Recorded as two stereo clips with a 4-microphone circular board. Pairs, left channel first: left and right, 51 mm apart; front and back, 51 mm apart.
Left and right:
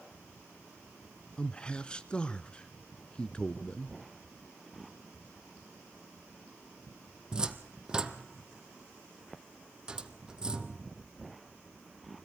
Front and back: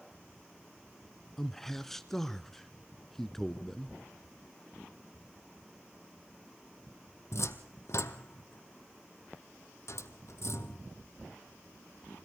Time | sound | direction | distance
1.4 | a man speaking | 75° left | 1.1 m
7.3 | a cupboard door | 15° right | 1.3 m